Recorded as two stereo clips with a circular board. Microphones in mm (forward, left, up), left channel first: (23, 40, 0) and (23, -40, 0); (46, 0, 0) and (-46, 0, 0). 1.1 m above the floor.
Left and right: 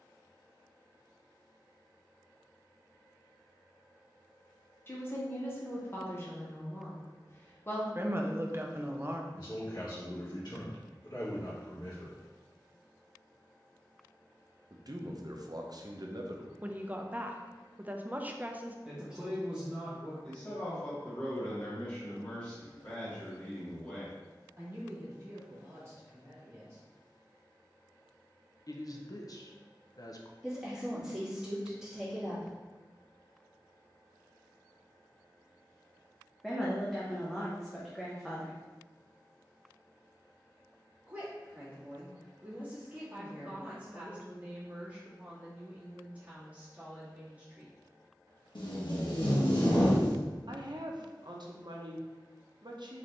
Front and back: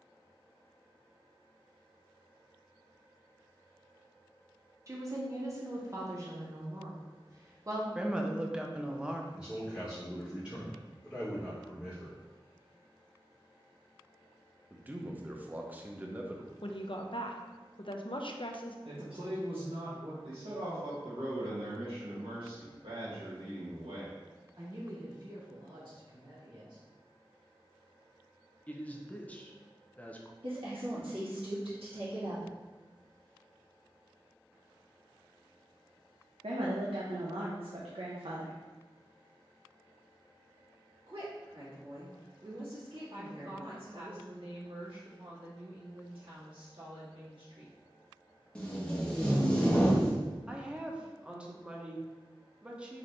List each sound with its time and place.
4.9 s a woman speaking: 140° left, 0.9 m
8.0 s a woman speaking: 105° right, 0.5 m
9.3 s a man speaking: 105° left, 1.8 m
14.7 s a man speaking: 110° right, 0.6 m
16.6 s a woman speaking: 20° right, 0.5 m
18.9 s a man speaking: 170° right, 1.2 m
20.2 s a man speaking: 165° left, 1.9 m
24.6 s a man speaking: 145° right, 2 m
28.7 s a man speaking: 70° left, 0.6 m
30.4 s a woman speaking: 170° right, 1.9 m
36.4 s a woman speaking: 175° left, 0.7 m
41.1 s a woman speaking: 160° right, 1.8 m
43.1 s a woman speaking: 160° right, 1.9 m
48.5 s tape being pulled: 80° left, 1.0 m
50.5 s a woman speaking: 100° right, 0.8 m